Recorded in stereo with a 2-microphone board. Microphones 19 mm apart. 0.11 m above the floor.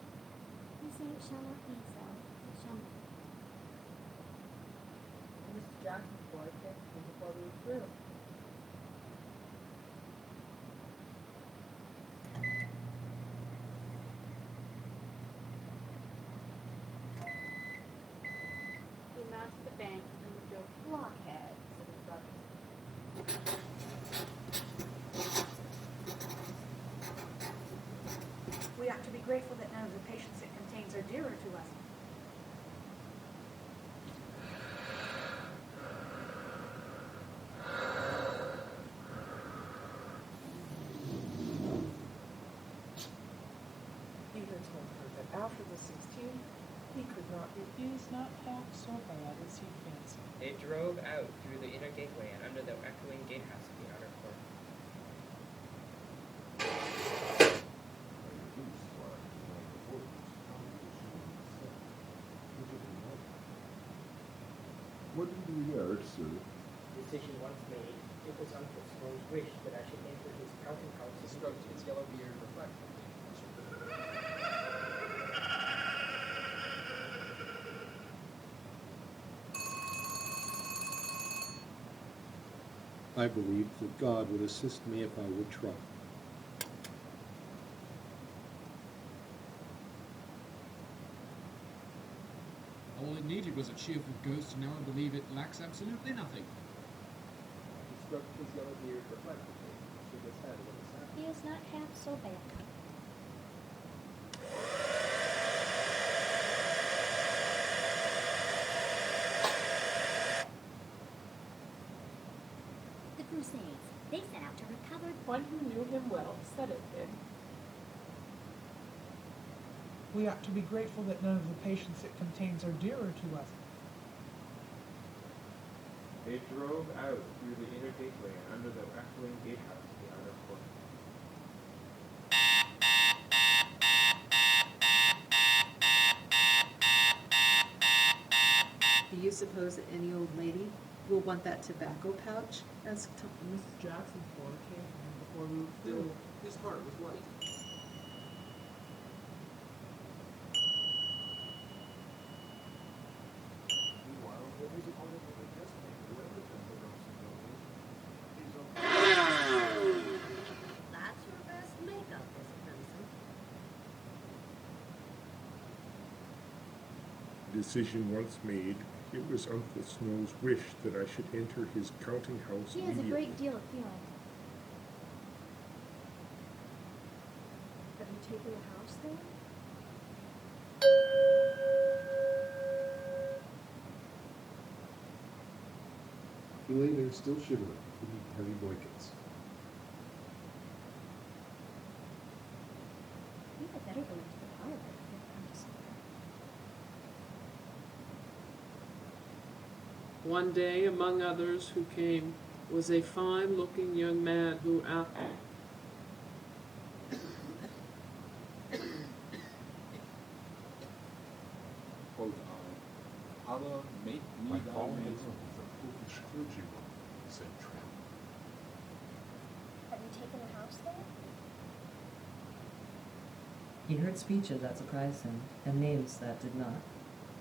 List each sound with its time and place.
0.8 s a woman speaking: 25° right (ahead or behind), 3.5 m
5.4 s a woman speaking: 45° right (ahead or behind), 3.5 m
12.2 s a microwave: 5° left (ahead or behind), 1.1 m
19.1 s a woman speaking: 65° right (ahead or behind), 6 m
20.8 s a woman speaking: 70° right (ahead or behind), 4.5 m
22.9 s writing: 35° right (ahead or behind), 4.5 m
28.8 s a woman speaking: 20° right (ahead or behind), 5.5 m
34.0 s breathing: 60° right (ahead or behind), 9.5 m
40.3 s tape being pulled: 65° right (ahead or behind), 2.5 m
44.3 s a woman speaking: 80° right, 7 m
47.8 s a woman speaking: 30° left (ahead or behind), 3 m
50.4 s a man speaking: 20° left (ahead or behind), 2 m
56.6 s a sliding door: 50° right (ahead or behind), 2.5 m
58.2 s a man speaking: 70° right (ahead or behind), 6.5 m
65.1 s a man speaking: 20° right (ahead or behind), 2.5 m
66.9 s a man speaking: 60° right (ahead or behind), 8 m
71.2 s a man speaking: 70° right (ahead or behind), 5.5 m
73.6 s laughter: 5° right (ahead or behind), 1.1 m
79.5 s a phone ringing: 75° right (ahead or behind), 2 m
83.2 s a man speaking: 20° right (ahead or behind), 1.4 m
86.6 s crumpling: 15° right (ahead or behind), 1.3 m
93.0 s a man speaking: 30° left (ahead or behind), 1.3 m
97.9 s a man speaking: 75° right (ahead or behind), 5 m
101.2 s a woman speaking: 55° right (ahead or behind), 2.5 m
102.5 s a squeak: 75° right (ahead or behind), 0.8 m
104.3 s a hair dryer: 20° left (ahead or behind), 0.8 m
109.4 s a snare drum: 25° left (ahead or behind), 3 m
113.2 s a woman speaking: 35° right (ahead or behind), 1.7 m
115.3 s a woman speaking: 30° right (ahead or behind), 4.5 m
120.1 s a woman speaking: 30° left (ahead or behind), 2.5 m
126.2 s a man speaking: 45° right (ahead or behind), 5.5 m
132.3 s an alarm clock: centre (ahead or behind), 1.0 m
139.1 s a woman speaking: 15° right (ahead or behind), 1.6 m
143.4 s a woman speaking: 25° right (ahead or behind), 2 m
145.8 s a man speaking: 40° right (ahead or behind), 5 m
147.4 s a chime: 10° right (ahead or behind), 2.0 m
154.0 s a man speaking: 50° right (ahead or behind), 8.5 m
158.8 s a blender: 80° right, 4 m
160.9 s a woman speaking: 10° left (ahead or behind), 1.6 m
167.4 s a man speaking: 10° right (ahead or behind), 1.6 m
172.7 s a woman speaking: 15° right (ahead or behind), 3.5 m
178.0 s a woman speaking: 35° right (ahead or behind), 3.5 m
180.8 s a bell: 45° left (ahead or behind), 1.2 m
186.7 s a man speaking: 10° right (ahead or behind), 2.5 m
193.6 s a woman speaking: 35° right (ahead or behind), 2.5 m
200.2 s a woman speaking: 20° right (ahead or behind), 1.1 m
205.1 s a pop: 35° right (ahead or behind), 2 m
207.1 s a cough: 45° right (ahead or behind), 3 m
212.2 s a man speaking: 60° right (ahead or behind), 3 m
214.5 s a man speaking: 50° right (ahead or behind), 5 m
219.9 s a woman speaking: 30° left (ahead or behind), 3 m
223.9 s a man speaking: 20° right (ahead or behind), 1.9 m